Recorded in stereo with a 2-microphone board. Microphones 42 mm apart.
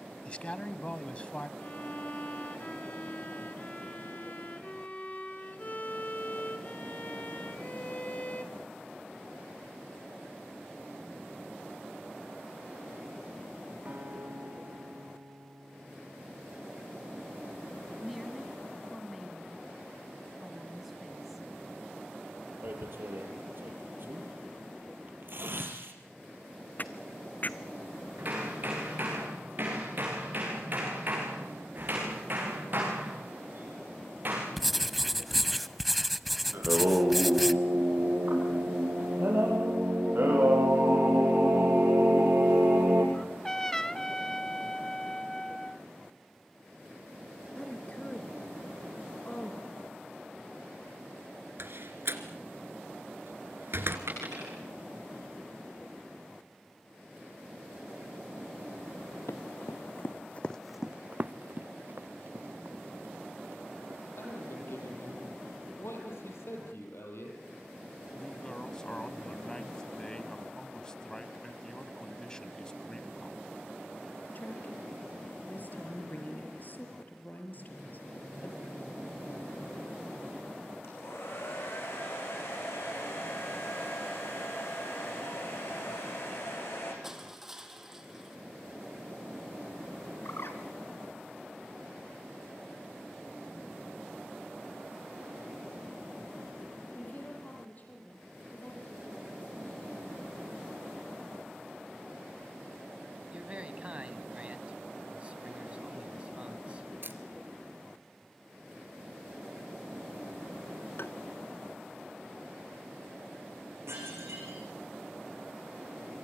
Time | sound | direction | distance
0.2 | a man speaking | 30° left (ahead or behind) | 1.1 m
1.6 | a violin | 35° left (ahead or behind) | 1.9 m
13.8 | a guitar | 40° right (ahead or behind) | 2.5 m
18.0 | a woman speaking | 5° right (ahead or behind) | 1.6 m
22.6 | tearing paper | 55° right (ahead or behind) | 4.5 m
26.8 | footsteps | 40° left (ahead or behind) | 0.9 m
28.2 | hammering | 45° right (ahead or behind) | 8.5 m
34.6 | writing | 5° left (ahead or behind) | 0.7 m
36.5 | singing | 55° right (ahead or behind) | 5.5 m
43.1 | a trumpet | 15° left (ahead or behind) | 0.6 m
47.5 | a woman speaking | 25° left (ahead or behind) | 2.5 m
51.6 | a door slam | 60° right (ahead or behind) | 2 m
54.1 | a dropped coin | 70° right (ahead or behind) | 9.5 m
59.3 | running footsteps | 80° left | 1.4 m
64.2 | a man speaking | 65° left (ahead or behind) | 7.5 m
68.1 | a woman speaking | 20° left (ahead or behind) | 1.1 m
74.3 | a woman speaking | 40° left (ahead or behind) | 5 m
77.5 | breathing | 50° left (ahead or behind) | 6 m
80.8 | a hair dryer | 65° left (ahead or behind) | 8 m
87.0 | crushing | 10° right (ahead or behind) | 2.5 m
90.2 | a bird | 60° left (ahead or behind) | 2.5 m
97.0 | a woman speaking | 40° left (ahead or behind) | 6.5 m
103.3 | a man speaking | 30° right (ahead or behind) | 1.4 m
107.0 | a camera shutter | 50° right (ahead or behind) | 1.9 m
111.0 | tapping | 65° left (ahead or behind) | 0.7 m
113.9 | dishes clattering | 75° right (ahead or behind) | 8.5 m